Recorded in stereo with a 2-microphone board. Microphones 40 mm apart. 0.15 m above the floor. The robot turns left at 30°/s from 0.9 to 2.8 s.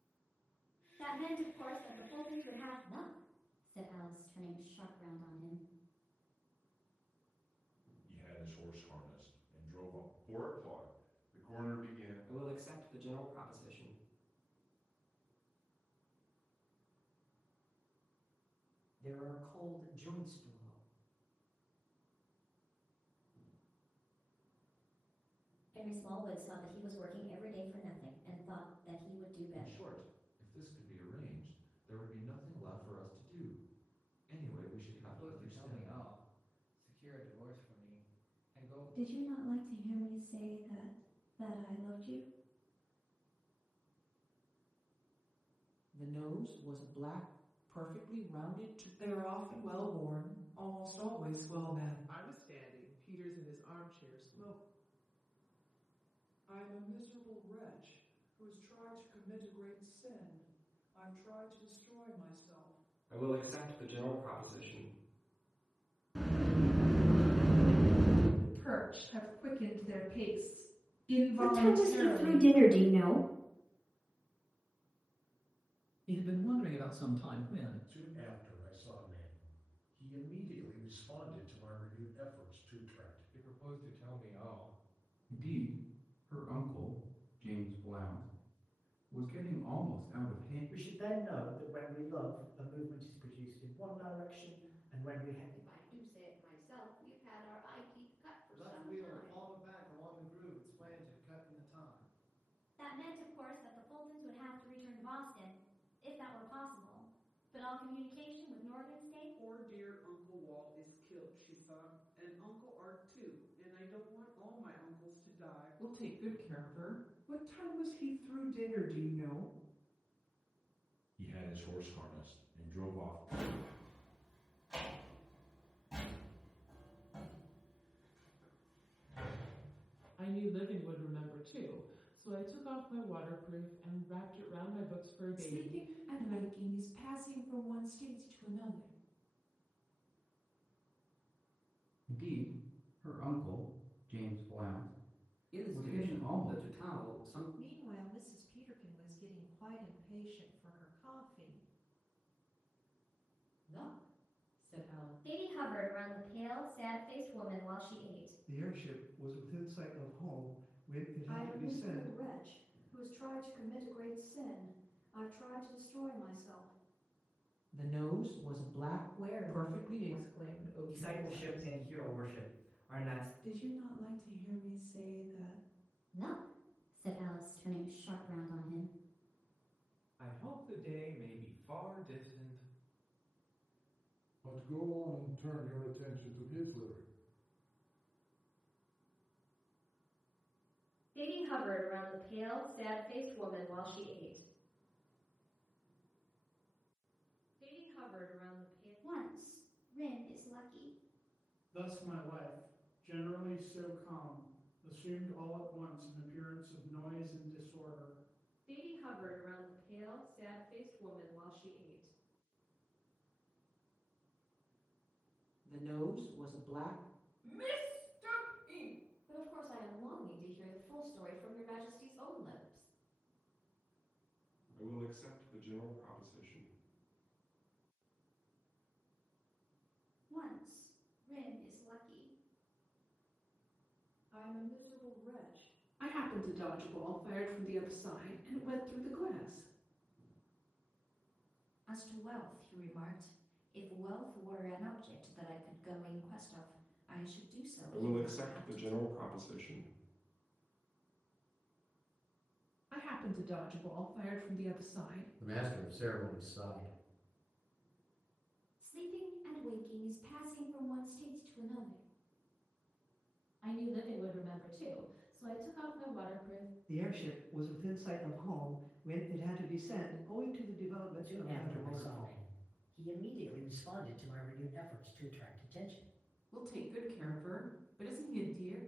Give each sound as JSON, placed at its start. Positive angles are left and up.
{"t": 1.0, "sound": "a woman speaking", "azimuth_deg": 100, "distance_m": 2.0}
{"t": 2.8, "sound": "a woman speaking", "side_deg": 25, "distance_m": 1.2}
{"t": 8.1, "sound": "a man speaking", "side_deg": 45, "distance_m": 2.0}
{"t": 10.1, "sound": "a man speaking", "side_deg": 20, "distance_m": 1.7}
{"t": 12.3, "sound": "a man speaking", "side_deg": -10, "distance_m": 1.8}
{"t": 19.0, "sound": "a man speaking", "side_deg": 20, "distance_m": 1.5}
{"t": 25.7, "sound": "a woman speaking", "side_deg": 50, "distance_m": 2.0}
{"t": 29.5, "sound": "a man speaking", "side_deg": 30, "distance_m": 1.5}
{"t": 34.9, "sound": "a man speaking", "side_deg": -30, "distance_m": 1.5}
{"t": 39.0, "sound": "a woman speaking", "side_deg": -25, "distance_m": 1.5}
{"t": 45.9, "sound": "a woman speaking", "side_deg": 10, "distance_m": 1.0}
{"t": 49.0, "sound": "a woman speaking", "side_deg": 5, "distance_m": 1.5}
{"t": 52.1, "sound": "a woman speaking", "side_deg": 0, "distance_m": 1.1}
{"t": 56.5, "sound": "a woman speaking", "side_deg": 25, "distance_m": 2.0}
{"t": 63.1, "sound": "a man speaking", "side_deg": -35, "distance_m": 1.3}
{"t": 66.2, "sound": "a sliding door", "side_deg": -10, "distance_m": 0.6}
{"t": 68.4, "sound": "a woman speaking", "side_deg": 35, "distance_m": 1.9}
{"t": 71.4, "sound": "a woman speaking", "side_deg": 15, "distance_m": 1.0}
{"t": 76.1, "sound": "a man speaking", "side_deg": 5, "distance_m": 1.1}
{"t": 77.9, "sound": "a man speaking", "side_deg": -20, "distance_m": 1.8}
{"t": 83.3, "sound": "a man speaking", "side_deg": 25, "distance_m": 1.9}
{"t": 85.3, "sound": "a man speaking", "side_deg": -15, "distance_m": 1.8}
{"t": 90.7, "sound": "a man speaking", "side_deg": 15, "distance_m": 1.5}
{"t": 95.5, "sound": "a woman speaking", "side_deg": 25, "distance_m": 1.8}
{"t": 98.5, "sound": "a man speaking", "side_deg": 0, "distance_m": 1.5}
{"t": 102.8, "sound": "a woman speaking", "side_deg": 20, "distance_m": 1.5}
{"t": 109.4, "sound": "a woman speaking", "side_deg": 10, "distance_m": 1.1}
{"t": 115.8, "sound": "a woman speaking", "side_deg": 25, "distance_m": 1.7}
{"t": 117.3, "sound": "a woman speaking", "side_deg": -5, "distance_m": 1.4}
{"t": 121.2, "sound": "a man speaking", "side_deg": -45, "distance_m": 1.6}
{"t": 123.3, "sound": "a drawer", "side_deg": 15, "distance_m": 1.6}
{"t": 130.2, "sound": "a woman speaking", "side_deg": -20, "distance_m": 1.1}
{"t": 135.4, "sound": "a woman speaking", "side_deg": 15, "distance_m": 1.2}
{"t": 142.1, "sound": "a man speaking", "side_deg": -45, "distance_m": 1.5}
{"t": 145.5, "sound": "a man speaking", "side_deg": 5, "distance_m": 1.4}
{"t": 147.6, "sound": "a woman speaking", "side_deg": 5, "distance_m": 1.8}
{"t": 153.7, "sound": "a woman speaking", "side_deg": 20, "distance_m": 2.0}
{"t": 155.2, "sound": "a woman speaking", "side_deg": 50, "distance_m": 1.6}
{"t": 158.5, "sound": "a man speaking", "side_deg": -20, "distance_m": 1.1}
{"t": 161.3, "sound": "a woman speaking", "side_deg": 35, "distance_m": 1.5}
{"t": 167.7, "sound": "a woman speaking", "side_deg": -20, "distance_m": 1.2}
{"t": 169.2, "sound": "a woman speaking", "side_deg": 50, "distance_m": 2.0}
{"t": 170.9, "sound": "a man speaking", "side_deg": 5, "distance_m": 1.9}
{"t": 173.4, "sound": "a woman speaking", "side_deg": 10, "distance_m": 1.4}
{"t": 176.1, "sound": "a woman speaking", "side_deg": -15, "distance_m": 1.1}
{"t": 180.2, "sound": "a man speaking", "side_deg": -10, "distance_m": 1.8}
{"t": 184.4, "sound": "a man speaking", "side_deg": -35, "distance_m": 1.6}
{"t": 191.2, "sound": "a woman speaking", "side_deg": 35, "distance_m": 1.4}
{"t": 197.6, "sound": "a woman speaking", "side_deg": 20, "distance_m": 1.7}
{"t": 199.0, "sound": "a woman speaking", "side_deg": 20, "distance_m": 1.1}
{"t": 201.7, "sound": "a man speaking", "side_deg": 10, "distance_m": 1.2}
{"t": 208.7, "sound": "a woman speaking", "side_deg": -20, "distance_m": 1.5}
{"t": 215.7, "sound": "a woman speaking", "side_deg": -20, "distance_m": 1.1}
{"t": 217.4, "sound": "a shout", "side_deg": 5, "distance_m": 1.7}
{"t": 219.3, "sound": "a woman speaking", "side_deg": 20, "distance_m": 1.6}
{"t": 224.8, "sound": "a man speaking", "side_deg": 30, "distance_m": 1.7}
{"t": 230.3, "sound": "a woman speaking", "side_deg": 5, "distance_m": 1.0}
{"t": 234.3, "sound": "a woman speaking", "side_deg": -25, "distance_m": 1.5}
{"t": 236.0, "sound": "a woman speaking", "side_deg": -25, "distance_m": 1.5}
{"t": 241.9, "sound": "a woman speaking", "side_deg": 15, "distance_m": 1.2}
{"t": 247.9, "sound": "a man speaking", "side_deg": 10, "distance_m": 1.0}
{"t": 252.9, "sound": "a woman speaking", "side_deg": -20, "distance_m": 1.1}
{"t": 255.4, "sound": "a man speaking", "side_deg": -5, "distance_m": 1.3}
{"t": 258.8, "sound": "a woman speaking", "side_deg": -25, "distance_m": 1.9}
{"t": 263.6, "sound": "a woman speaking", "side_deg": 20, "distance_m": 1.5}
{"t": 266.9, "sound": "a man speaking", "side_deg": -20, "distance_m": 1.1}
{"t": 271.2, "sound": "a man speaking", "side_deg": 45, "distance_m": 1.6}
{"t": 276.5, "sound": "a woman speaking", "side_deg": 5, "distance_m": 1.1}